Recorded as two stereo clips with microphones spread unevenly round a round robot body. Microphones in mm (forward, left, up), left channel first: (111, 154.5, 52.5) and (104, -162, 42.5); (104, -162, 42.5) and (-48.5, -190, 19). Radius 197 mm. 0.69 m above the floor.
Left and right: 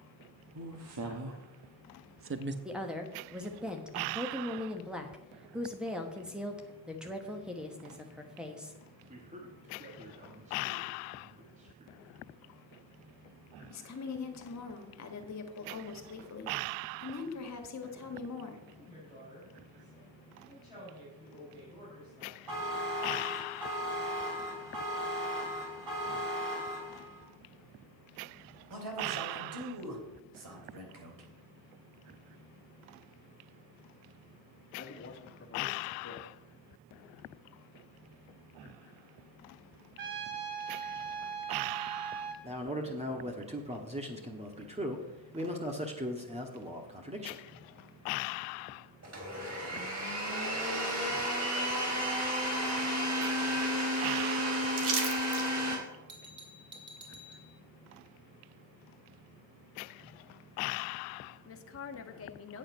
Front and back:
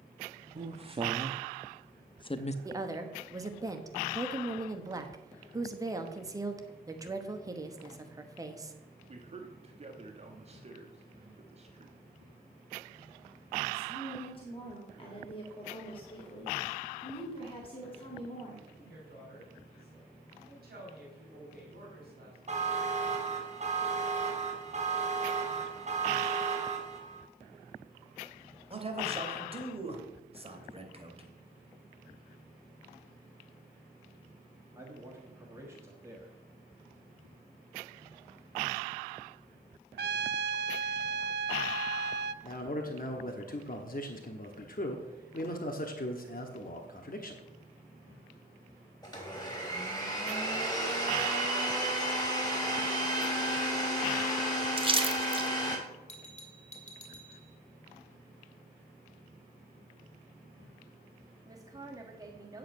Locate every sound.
0.6 s a woman speaking: 135° right, 1.0 m; by 2.5 s 40° right, 0.8 m
2.6 s a woman speaking: 175° right, 1.0 m
9.1 s a man speaking: 155° right, 1.3 m
13.7 s a woman speaking: 75° left, 1.8 m
18.7 s a woman speaking: 170° right, 4.5 m
22.5 s a buzzer: 125° right, 3 m
28.7 s a man speaking: 120° right, 3 m
34.7 s a man speaking: 130° left, 1.3 m
40.0 s a trumpet: 155° right, 0.5 m
42.4 s a man speaking: 20° right, 1.3 m
49.0 s a blender: 55° right, 3.5 m
54.8 s a splash: 115° right, 1.5 m
56.1 s a bell: 35° right, 2.5 m
61.5 s a woman speaking: 130° left, 0.7 m